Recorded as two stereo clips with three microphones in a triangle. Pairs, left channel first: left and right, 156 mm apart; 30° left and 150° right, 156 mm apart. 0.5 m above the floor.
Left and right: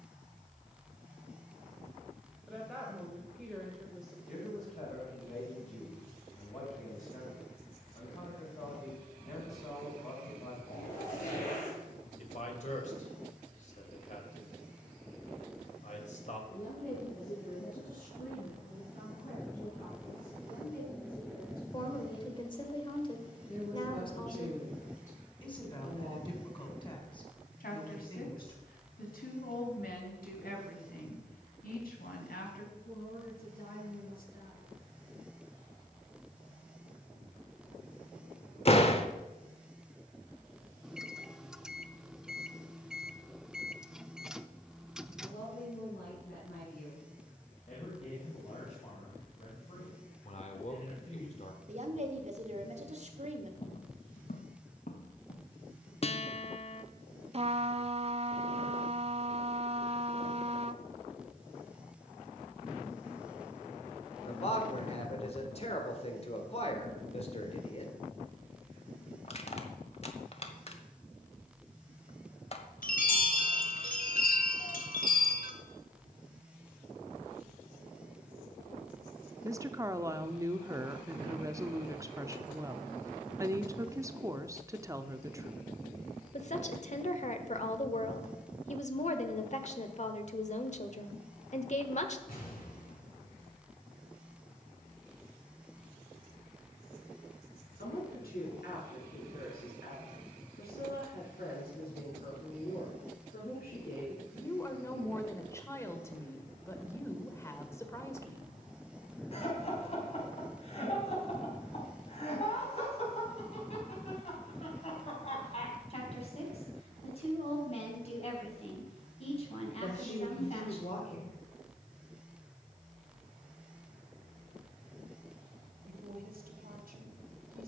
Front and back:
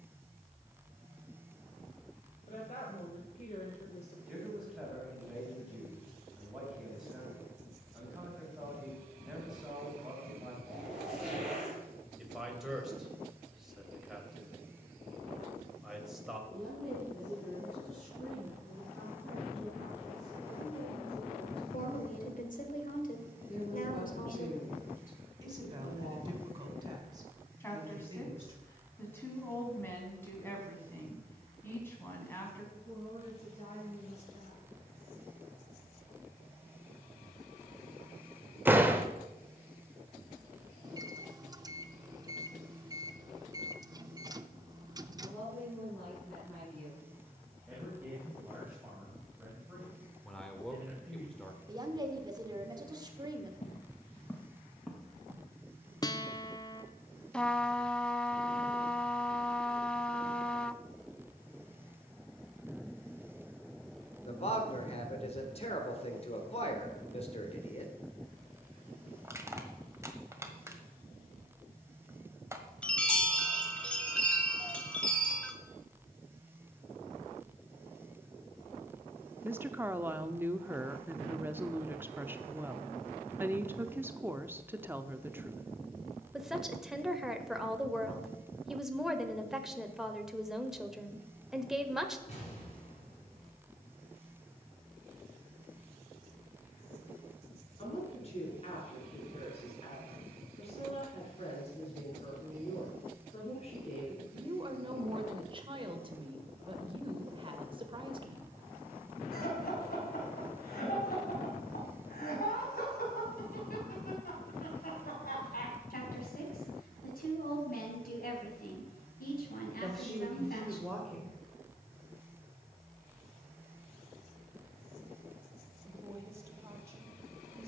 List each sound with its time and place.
2.5 s a woman speaking: straight ahead, 2.5 m; by 4.2 s 5° right, 1.2 m
4.3 s a man speaking: 125° left, 4 m
10.6 s a zipper: 125° left, 6.5 m
12.2 s a man speaking: 125° left, 2.5 m
16.5 s a woman speaking: 120° left, 5 m
20.4 s a woman speaking: 80° left, 6 m
21.7 s a woman speaking: 40° left, 2.0 m
23.5 s a woman speaking: 60° left, 5.5 m
25.4 s a woman speaking: 150° left, 3.5 m
27.6 s a woman speaking: 105° left, 3.5 m
32.7 s a woman speaking: 75° left, 6.5 m
38.6 s a door slam: 135° left, 1.0 m
40.8 s a microwave: 170° right, 0.5 m
45.2 s a woman speaking: 110° left, 5 m
47.7 s a man speaking: 130° left, 3.5 m
50.2 s a man speaking: 115° left, 1.2 m
51.7 s a woman speaking: 95° right, 1.7 m
53.6 s footsteps: 55° left, 0.6 m; by 55.5 s 120° left, 2.5 m
56.0 s a guitar: 80° left, 0.6 m
57.3 s a trumpet: 55° right, 0.5 m
64.2 s a man speaking: 60° left, 2 m
69.2 s crushing: 140° left, 1.3 m
72.8 s a chime: 115° left, 1.5 m
79.4 s a woman speaking: 100° right, 0.7 m
86.3 s a woman speaking: 125° left, 1.3 m
92.3 s an explosion: 75° left, 5.5 m
97.8 s a woman speaking: 80° left, 7 m
104.3 s a woman speaking: 160° left, 1.6 m
109.3 s laughter: 45° left, 4.5 m
115.9 s a woman speaking: 45° left, 4.5 m
119.8 s a woman speaking: 120° left, 1.7 m
125.9 s a woman speaking: 80° right, 2.5 m